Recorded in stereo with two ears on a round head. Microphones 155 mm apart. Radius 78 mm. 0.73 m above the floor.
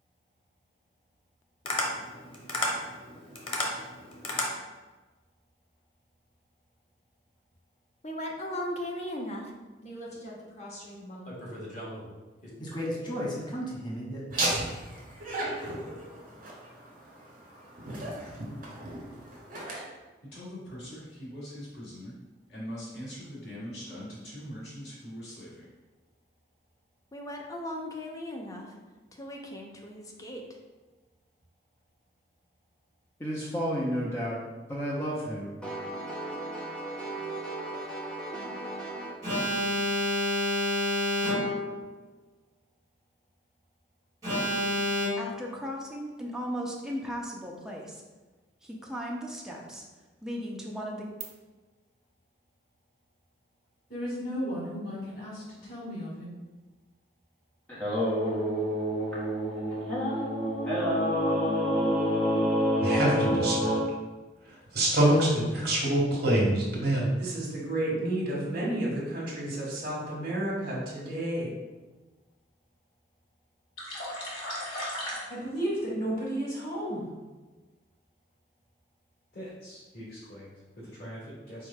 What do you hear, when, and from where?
1.6 s tapping: 30° left (ahead or behind), 0.8 m
8.0 s a woman speaking: 35° left (ahead or behind), 0.6 m
9.8 s a woman speaking: 40° left (ahead or behind), 1.0 m
11.2 s a man speaking: 45° left (ahead or behind), 1.4 m
12.6 s a man speaking: 25° left (ahead or behind), 1.0 m
14.3 s laughter: 50° right (ahead or behind), 1.7 m
20.2 s a man speaking: 65° left (ahead or behind), 2 m
27.1 s a woman speaking: 20° left (ahead or behind), 0.5 m
33.2 s a man speaking: 15° left (ahead or behind), 0.5 m
35.6 s a piano: 5° left (ahead or behind), 0.7 m
39.2 s an alarm: 20° right (ahead or behind), 1.8 m
45.2 s a woman speaking: 5° right (ahead or behind), 0.5 m
51.2 s a ringtone: 45° right (ahead or behind), 0.7 m
53.9 s a woman speaking: 50° left (ahead or behind), 2.0 m
57.7 s singing: 10° left (ahead or behind), 1.0 m
62.8 s a man speaking: 60° right (ahead or behind), 1.3 m
67.2 s a woman speaking: 55° right (ahead or behind), 1.6 m
73.8 s a running tap: 85° left, 1.3 m
75.3 s a woman speaking: 50° left (ahead or behind), 1.9 m
79.3 s a man speaking: 65° left (ahead or behind), 1.8 m